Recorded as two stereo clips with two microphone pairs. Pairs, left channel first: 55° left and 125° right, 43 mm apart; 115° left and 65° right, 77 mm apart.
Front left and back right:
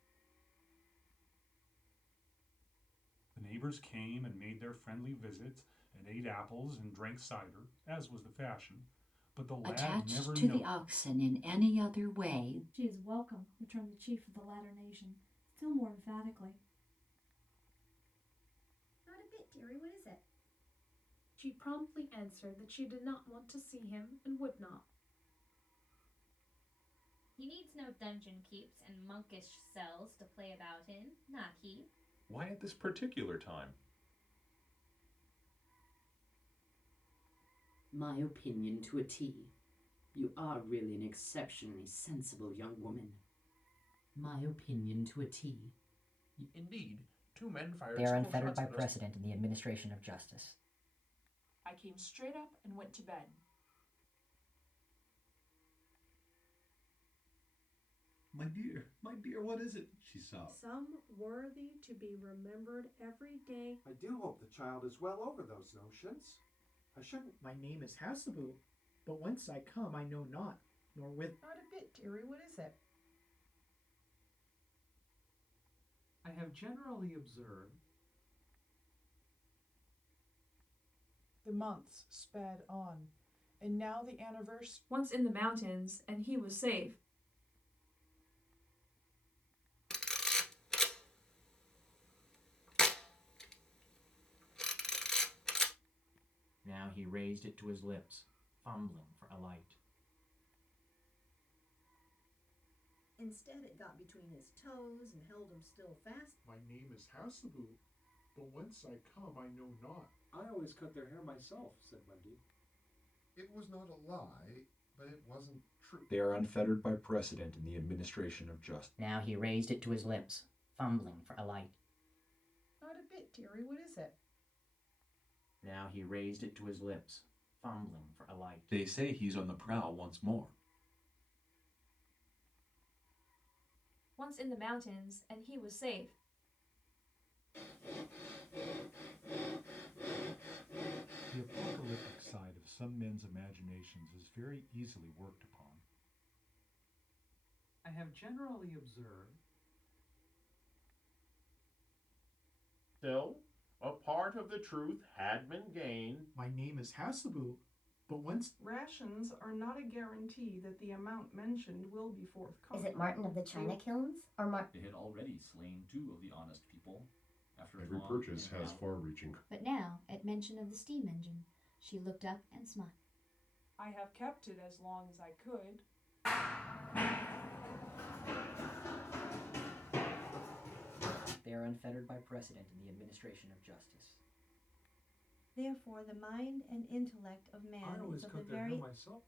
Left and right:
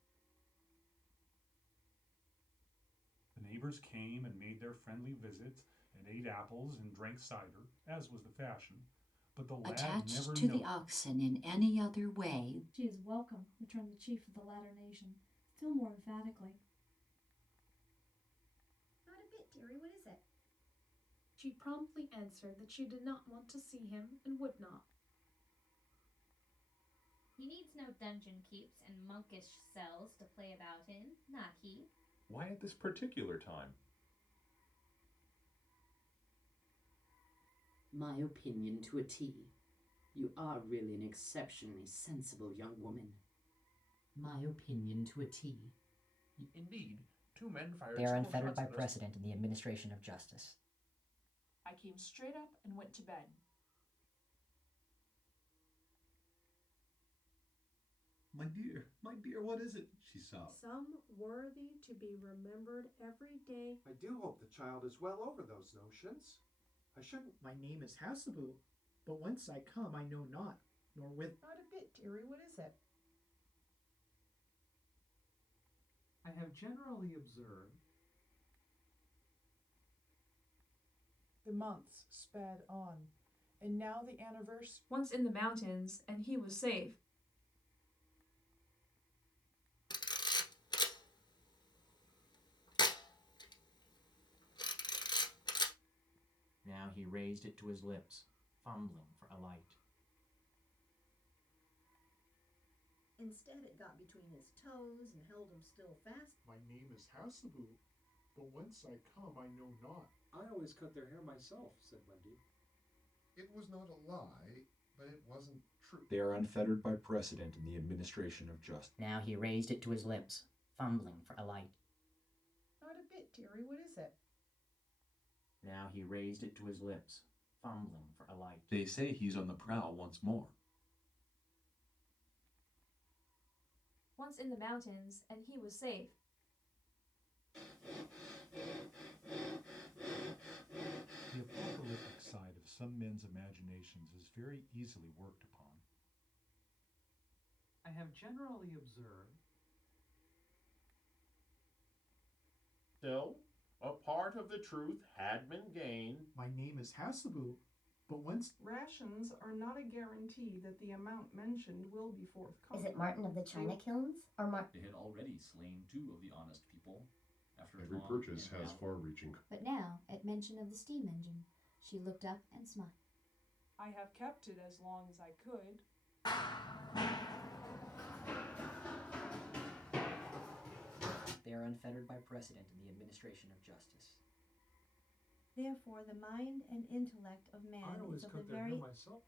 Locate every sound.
3.4 s a man speaking: 10° right, 1.2 m
9.6 s a woman speaking: 155° right, 1.2 m
12.7 s a woman speaking: 145° right, 2.5 m
19.1 s a woman speaking: 35° left, 3.5 m
21.4 s a woman speaking: 25° left, 2.5 m
27.4 s a woman speaking: 175° left, 1.4 m
32.3 s a man speaking: 150° left, 1.3 m
37.9 s a woman speaking: 15° left, 3 m
44.1 s a woman speaking: 35° left, 3.5 m
46.5 s a man speaking: 25° right, 1.1 m
48.0 s a man speaking: 135° right, 1.2 m
51.6 s a woman speaking: 175° left, 1.5 m
58.3 s a man speaking: 20° left, 3.5 m
60.5 s a woman speaking: straight behind, 2 m
63.9 s a man speaking: 15° left, 3 m
67.4 s a man speaking: 10° left, 2.5 m
71.4 s a woman speaking: 75° right, 1.0 m
76.2 s a man speaking: 155° left, 2.5 m
81.5 s a woman speaking: 90° right, 0.9 m
84.9 s a woman speaking: 170° right, 2 m
89.9 s a camera shutter: 130° left, 1.1 m
96.6 s a man speaking: 145° right, 1.9 m
103.2 s a woman speaking: 50° left, 2.5 m
106.4 s a man speaking: 20° left, 1.7 m
110.3 s a man speaking: 15° left, 3 m
113.4 s a man speaking: 25° left, 3 m
116.1 s a man speaking: 20° left, 1.3 m
119.0 s a man speaking: 150° right, 1.4 m
122.8 s a woman speaking: 5° right, 1.3 m
125.6 s a man speaking: 130° left, 1.1 m
128.7 s a man speaking: straight behind, 1.4 m
134.2 s a woman speaking: 125° left, 1.7 m
137.5 s breathing: 35° left, 3 m
141.3 s a man speaking: 135° right, 1.1 m
147.8 s a man speaking: 50° left, 2.0 m
153.0 s a man speaking: 150° right, 1.7 m
156.3 s a man speaking: 150° left, 1.8 m
158.6 s a woman speaking: 65° left, 2 m
162.7 s a woman speaking: 75° left, 1.1 m
164.7 s a man speaking: 15° left, 3 m
167.8 s a man speaking: 45° left, 2.5 m
169.5 s a woman speaking: 80° right, 1.1 m
173.8 s a woman speaking: 10° left, 1.0 m
176.2 s running footsteps: 135° left, 0.7 m; by 181.3 s 30° left, 3 m
181.4 s a man speaking: 160° right, 1.8 m
185.6 s a woman speaking: 90° left, 1.0 m
187.8 s a man speaking: 60° left, 1.7 m